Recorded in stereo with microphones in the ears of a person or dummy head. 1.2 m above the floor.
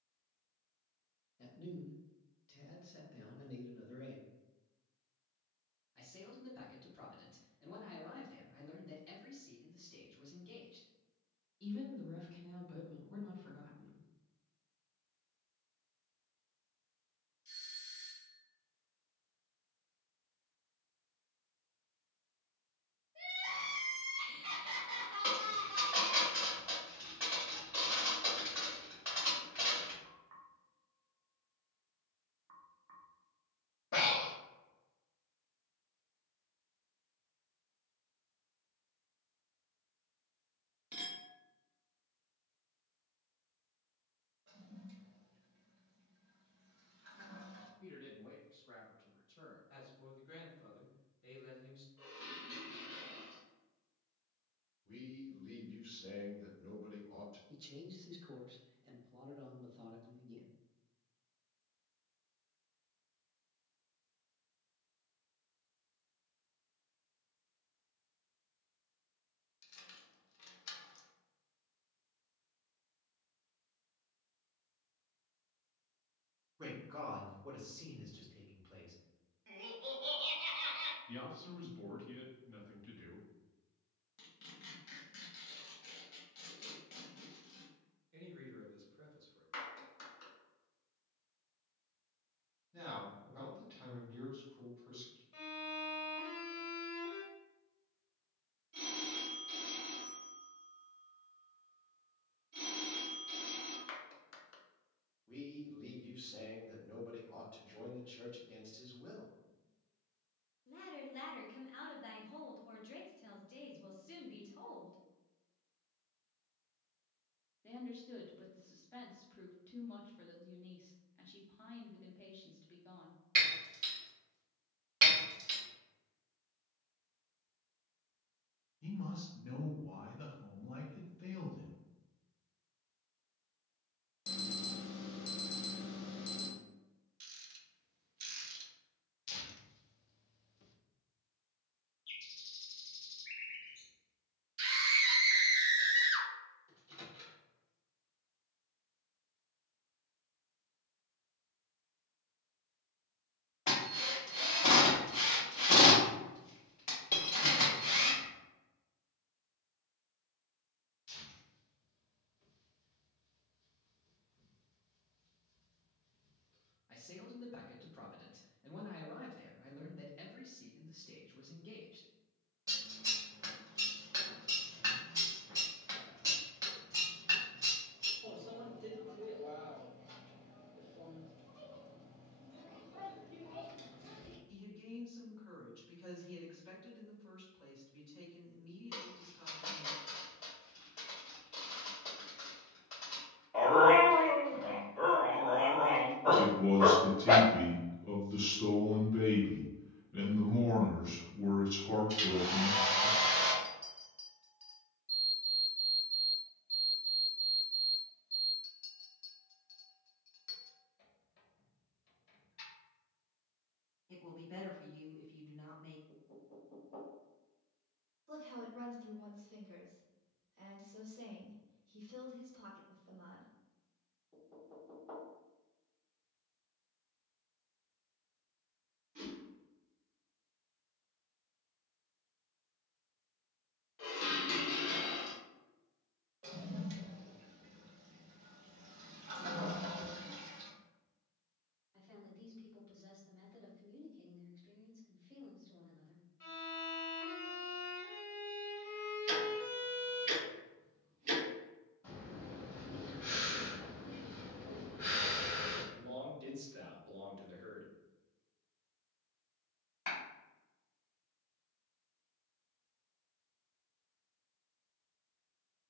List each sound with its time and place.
1.4 s a man speaking: 40° left (ahead or behind), 0.9 m
6.0 s a man speaking: 5° left (ahead or behind), 1.4 m
11.6 s a woman speaking: 15° left (ahead or behind), 1.3 m
17.4 s a doorbell: 15° left (ahead or behind), 1.3 m
23.1 s crying: 35° right (ahead or behind), 0.8 m
25.2 s a dropped coin: 5° right (ahead or behind), 1.4 m
30.1 s knocking: 60° right (ahead or behind), 0.6 m
33.9 s breathing: 65° left (ahead or behind), 1.1 m
40.9 s a clink: 15° right (ahead or behind), 0.8 m
44.5 s a toilet flushing: 70° right (ahead or behind), 0.6 m
47.8 s a man speaking: 25° left (ahead or behind), 1.2 m
49.7 s a man speaking: 70° left (ahead or behind), 1.0 m
52.0 s dishes clattering: 10° right (ahead or behind), 1.4 m
54.9 s a man speaking: 60° left (ahead or behind), 1.3 m
57.5 s a man speaking: 30° right (ahead or behind), 0.6 m
69.6 s keys jangling: 85° left, 0.6 m
76.6 s a man speaking: 20° right (ahead or behind), 1.3 m
79.5 s laughter: 65° right (ahead or behind), 0.9 m
81.1 s a man speaking: 10° left (ahead or behind), 1.4 m
84.2 s tearing paper: 70° left (ahead or behind), 1.0 m
88.1 s a man speaking: 60° right (ahead or behind), 1.0 m
89.5 s a clap: 65° left (ahead or behind), 1.5 m
92.7 s a man speaking: 5° right (ahead or behind), 1.5 m
95.3 s a violin: 30° left (ahead or behind), 0.6 m
98.7 s a phone ringing: 65° right (ahead or behind), 1.0 m
103.9 s a clap: 55° left (ahead or behind), 0.6 m
105.3 s a man speaking: 5° left (ahead or behind), 0.9 m
110.7 s a woman speaking: 40° left (ahead or behind), 0.6 m
117.6 s a woman speaking: 10° left (ahead or behind), 0.8 m
123.3 s breaking glass: 55° right (ahead or behind), 0.9 m
128.8 s a man speaking: 35° left (ahead or behind), 0.6 m
134.3 s an alarm: 25° left (ahead or behind), 0.5 m
137.2 s a rattle: 55° right (ahead or behind), 0.6 m
139.3 s tearing paper: 65° left (ahead or behind), 0.5 m
142.1 s a bird: 70° left (ahead or behind), 0.8 m
144.6 s a scream: 80° right, 0.6 m
146.7 s a microwave: 20° right (ahead or behind), 0.9 m
153.7 s a drill: 40° left (ahead or behind), 1.0 m
157.1 s cutlery clinking: 10° left (ahead or behind), 0.6 m
161.1 s tearing paper: 60° left (ahead or behind), 1.3 m
166.9 s a man speaking: 10° left (ahead or behind), 0.5 m
172.7 s scissors: 15° right (ahead or behind), 0.6 m
178.2 s a microwave: 55° right (ahead or behind), 0.7 m
184.5 s a woman speaking: 5° right (ahead or behind), 1.5 m
188.9 s a dropped coin: 40° left (ahead or behind), 1.1 m
193.5 s a dog barking: 5° left (ahead or behind), 1.1 m
196.4 s a man speaking: 10° left (ahead or behind), 1.5 m
202.1 s a hair dryer: 45° right (ahead or behind), 0.6 m
203.6 s a clink: 10° right (ahead or behind), 0.7 m
205.1 s an alarm clock: 10° left (ahead or behind), 1.3 m
208.6 s a clink: 60° left (ahead or behind), 0.7 m
211.0 s a squeak: 50° left (ahead or behind), 0.9 m
214.1 s a woman speaking: 15° left (ahead or behind), 1.3 m
216.1 s knocking: 45° left (ahead or behind), 1.2 m
218.3 s a woman speaking: 60° right (ahead or behind), 1.2 m
224.3 s knocking: centre (ahead or behind), 1.1 m
229.2 s a whoosh: 40° right (ahead or behind), 0.7 m
234.0 s dishes clattering: 80° left, 0.8 m
236.4 s a toilet flushing: 45° right (ahead or behind), 0.5 m
241.9 s a woman speaking: 10° right (ahead or behind), 1.3 m
246.4 s a violin: 10° left (ahead or behind), 1.5 m
249.3 s ticking: 45° right (ahead or behind), 0.6 m
252.0 s breathing: 15° left (ahead or behind), 1.3 m
255.9 s a man speaking: 65° right (ahead or behind), 0.9 m
260.1 s a clap: 45° left (ahead or behind), 1.2 m